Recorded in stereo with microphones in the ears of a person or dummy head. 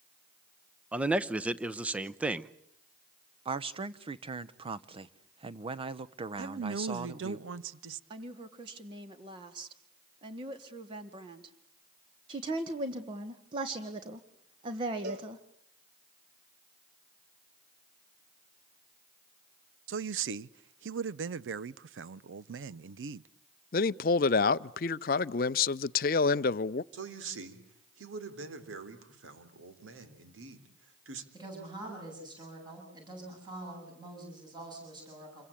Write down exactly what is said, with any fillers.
On the next visit, it was the same thing. Our strength returned promptly, and when I looked around, I, I saw that don't we... want to dis I knew her Christian name at last. I knew it through Van Brandt. She turned to Winterbourne, blushing a little, a very little. So you see, he would have been a very profound old man indeed. Then he pulled it out, and Peter caught a glimpse of the tail end of a... So you see, he would have been a very profound old man indeed. To... Because Muhammad is historical, it doesn't follow that Moses is also historical.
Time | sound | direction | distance
0.9 | a man speaking | 5° right (ahead or behind) | 0.8 m
3.5 | a man speaking | 35° right (ahead or behind) | 1.0 m
6.4 | a woman speaking | 80° right | 1.3 m
8.1 | a woman speaking | 30° right (ahead or behind) | 3 m
12.3 | a woman speaking | 30° right (ahead or behind) | 1.6 m
15.0 | a cowbell | 65° right (ahead or behind) | 2 m
19.9 | a man speaking | 75° right (ahead or behind) | 0.8 m
23.7 | a man speaking | 40° left (ahead or behind) | 0.5 m
26.9 | a man speaking | 85° right | 3.5 m
31.3 | a woman speaking | 25° right (ahead or behind) | 9.5 m